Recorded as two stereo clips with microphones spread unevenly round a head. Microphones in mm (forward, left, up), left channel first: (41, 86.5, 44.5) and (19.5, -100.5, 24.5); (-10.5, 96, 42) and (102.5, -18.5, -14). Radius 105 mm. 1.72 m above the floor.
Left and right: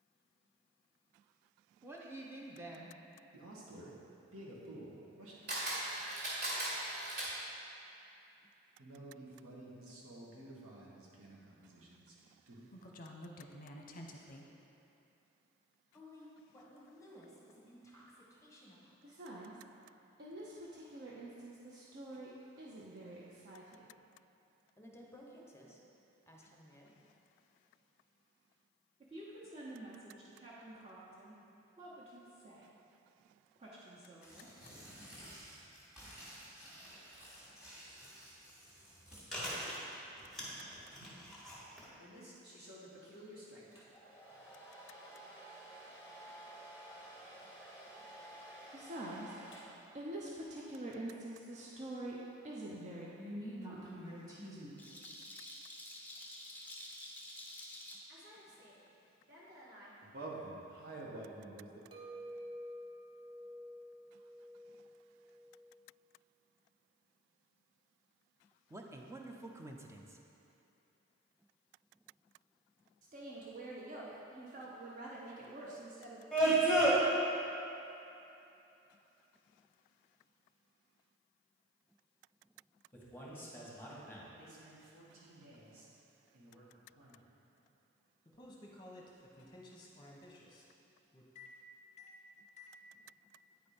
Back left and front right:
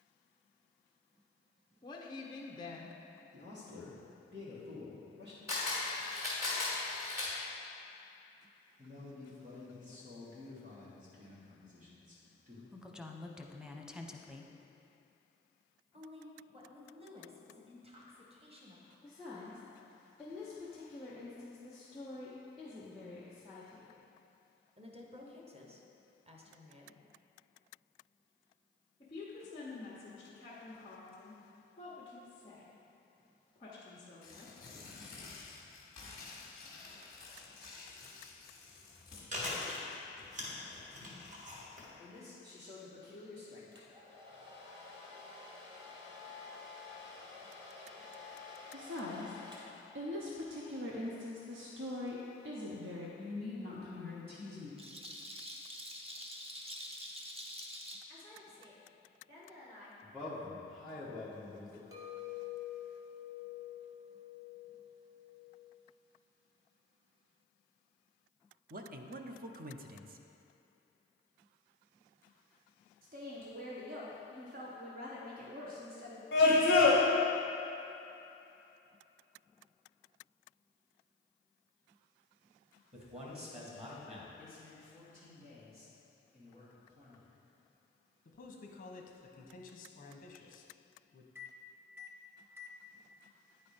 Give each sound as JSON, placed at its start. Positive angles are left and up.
{"t": 1.8, "sound": "a woman speaking", "azimuth_deg": 180, "distance_m": 0.6}
{"t": 3.3, "sound": "a man speaking", "azimuth_deg": -90, "distance_m": 1.5}
{"t": 5.5, "sound": "a camera shutter", "azimuth_deg": -130, "distance_m": 2.0}
{"t": 8.8, "sound": "a man speaking", "azimuth_deg": -100, "distance_m": 1.6}
{"t": 12.7, "sound": "a woman speaking", "azimuth_deg": 50, "distance_m": 0.7}
{"t": 15.9, "sound": "a woman speaking", "azimuth_deg": 10, "distance_m": 1.6}
{"t": 19.0, "sound": "a woman speaking", "azimuth_deg": -135, "distance_m": 0.7}
{"t": 24.8, "sound": "a woman speaking", "azimuth_deg": 5, "distance_m": 1.1}
{"t": 29.0, "sound": "a woman speaking", "azimuth_deg": -155, "distance_m": 1.0}
{"t": 34.2, "sound": "tearing paper", "azimuth_deg": 170, "distance_m": 1.5}
{"t": 39.3, "sound": "chewing", "azimuth_deg": -5, "distance_m": 2.0}
{"t": 42.0, "sound": "a man speaking", "azimuth_deg": -95, "distance_m": 2.5}
{"t": 43.7, "sound": "a hair dryer", "azimuth_deg": 15, "distance_m": 2.5}
{"t": 48.7, "sound": "a woman speaking", "azimuth_deg": -45, "distance_m": 0.7}
{"t": 53.2, "sound": "a woman speaking", "azimuth_deg": -25, "distance_m": 3.0}
{"t": 54.8, "sound": "a rattle", "azimuth_deg": 15, "distance_m": 0.7}
{"t": 58.1, "sound": "a woman speaking", "azimuth_deg": -65, "distance_m": 3.0}
{"t": 60.0, "sound": "a man speaking", "azimuth_deg": -145, "distance_m": 1.0}
{"t": 61.9, "sound": "a clink", "azimuth_deg": -135, "distance_m": 0.6}
{"t": 68.7, "sound": "a man speaking", "azimuth_deg": -20, "distance_m": 0.5}
{"t": 73.0, "sound": "a woman speaking", "azimuth_deg": -80, "distance_m": 0.7}
{"t": 76.3, "sound": "a scream", "azimuth_deg": 170, "distance_m": 1.0}
{"t": 82.9, "sound": "a man speaking", "azimuth_deg": 5, "distance_m": 2.0}
{"t": 84.4, "sound": "a man speaking", "azimuth_deg": -105, "distance_m": 2.0}
{"t": 88.2, "sound": "a man speaking", "azimuth_deg": 150, "distance_m": 0.8}
{"t": 91.3, "sound": "a microwave", "azimuth_deg": 40, "distance_m": 0.7}